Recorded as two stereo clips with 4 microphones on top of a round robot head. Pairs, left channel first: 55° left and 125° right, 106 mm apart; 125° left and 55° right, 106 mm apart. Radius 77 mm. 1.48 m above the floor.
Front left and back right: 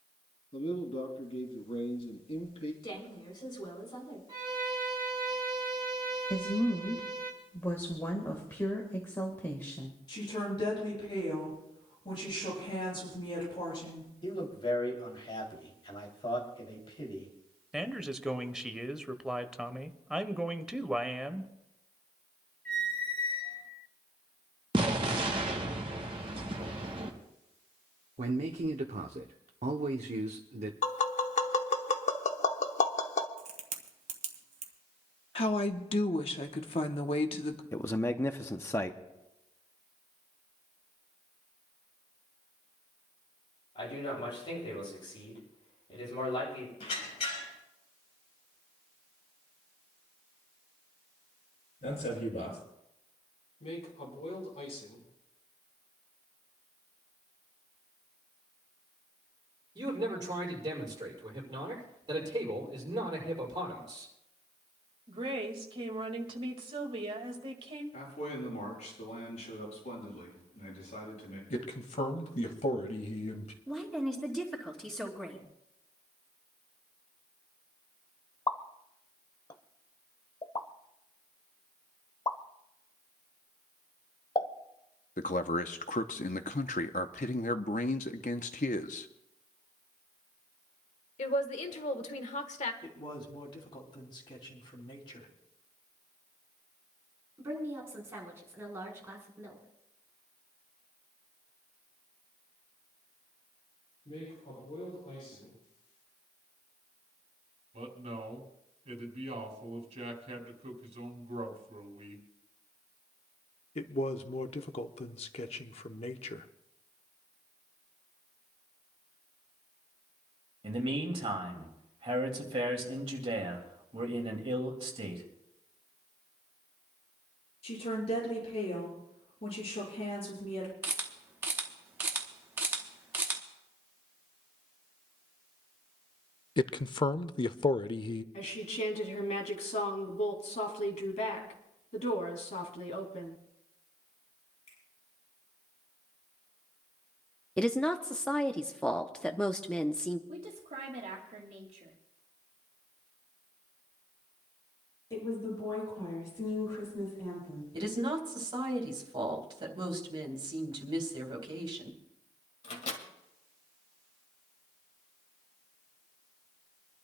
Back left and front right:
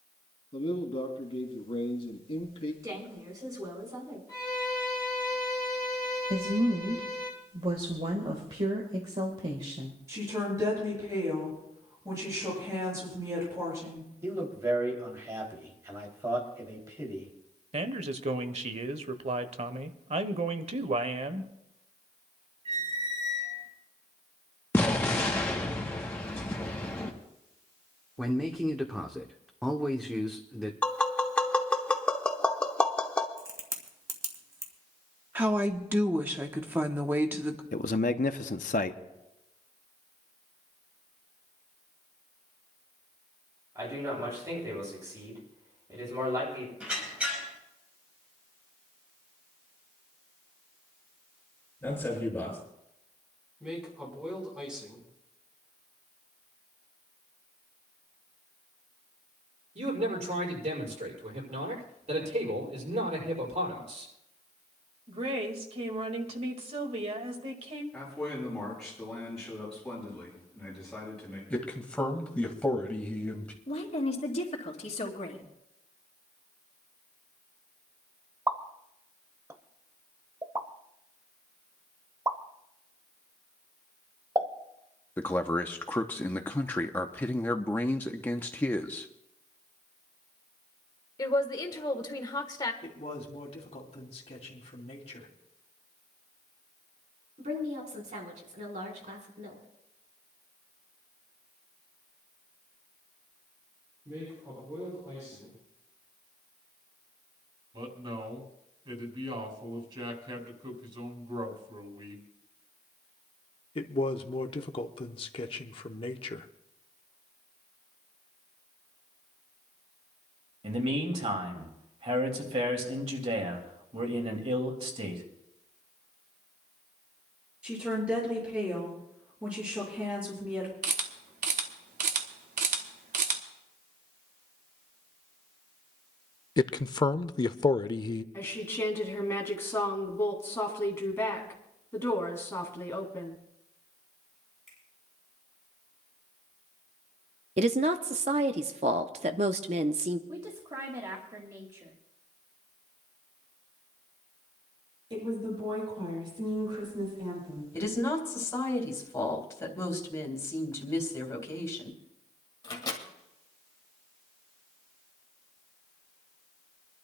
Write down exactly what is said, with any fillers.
The little doctor gave the reins an impatient danglers as well as others. His mood was one of pure exultation. She turned deadly pale when she shook hands with me at parting. He looked very unhappy, and I thought in a pity. Anders is going, she is, replied Tommy. I'm going too, I am. When making a deposit, always use the... How I do wish I could find the way to the... It was a magnificent sight. I do not much think they will succeed. It is more likely... That's every bath. Make a boiled icing. You have never tried to demonstrate to a hypnotic that a table is not a hippopotamus. Grace came running to meet Sylvia as they came. Halfway in the march, the land showed up splendidly, and I decided to make it confirmed the authority he imp- Why then is the difficulty so great? The cleverest crooks in the country are pitting their brains against his. It was the interval between Hockstaff. It was more difficult than sketching from nature. Bring me up some sandwiches and a large glass of milk. Make a boiled icing. But no, it'd be awful if Jack had to cook his own grub for a week. It was more difficult than sketching from nature. In the meantime, Herod's affairs in Judea were in an ill state. She turned deadly pale when she shook hands with me at... It confirmed the authority he... As she chanted her magic song, the bolt softly drew back, the doors softly opened. It is not society's fault that most men seem... We describe it after nature. It was the boy choir singing Christmas anthem. It is not society's fault that most men seem to miss their vocation.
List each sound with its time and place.
0.5 s a man speaking: 85° left, 2.5 m
2.8 s a woman speaking: 5° left, 4.5 m
4.3 s a violin: 175° right, 1.0 m
6.3 s a woman speaking: 15° right, 1.5 m
10.1 s a woman speaking: 10° left, 7 m
14.2 s a man speaking: 10° left, 3 m
17.7 s a man speaking: 40° right, 1.0 m
22.6 s a squeak: 20° right, 8.5 m
24.7 s an explosion: 165° right, 0.8 m
28.2 s a man speaking: 140° right, 0.8 m
30.8 s tapping: 45° left, 0.9 m
33.4 s a crack: 115° right, 1.7 m
35.4 s a woman speaking: 15° left, 0.9 m
37.7 s a man speaking: 120° left, 0.6 m
43.8 s a man speaking: 10° left, 9 m
46.8 s a squeak: 25° left, 4 m
51.8 s a man speaking: 50° left, 7 m
53.6 s a man speaking: 30° left, 4.5 m
59.8 s a man speaking: 75° right, 6 m
65.1 s a woman speaking: 85° right, 2.0 m
67.9 s a man speaking: 35° left, 8 m
71.5 s a man speaking: 45° left, 1.9 m
73.7 s a woman speaking: 145° left, 2.5 m
78.5 s a pop: 5° left, 0.9 m
85.2 s a man speaking: 55° left, 0.6 m
91.2 s a woman speaking: 70° left, 1.4 m
92.8 s a man speaking: 95° left, 2.5 m
97.4 s a woman speaking: 60° right, 4.5 m
104.0 s a man speaking: 10° left, 9.5 m
107.7 s a man speaking: 100° right, 3 m
113.8 s a man speaking: 85° left, 0.8 m
120.6 s a man speaking: 90° right, 2.5 m
127.6 s a woman speaking: 25° left, 5.5 m
130.8 s a camera shutter: 55° right, 0.9 m
136.6 s a man speaking: 85° left, 0.5 m
138.3 s a woman speaking: 55° left, 2.5 m
144.7 s a finger snap: 35° left, 9.5 m
147.6 s a woman speaking: 30° right, 0.7 m
150.3 s a woman speaking: 105° right, 2.5 m
155.1 s a woman speaking: 5° right, 7 m
157.7 s a woman speaking: 170° right, 2 m
162.6 s a microwave: 70° left, 1.9 m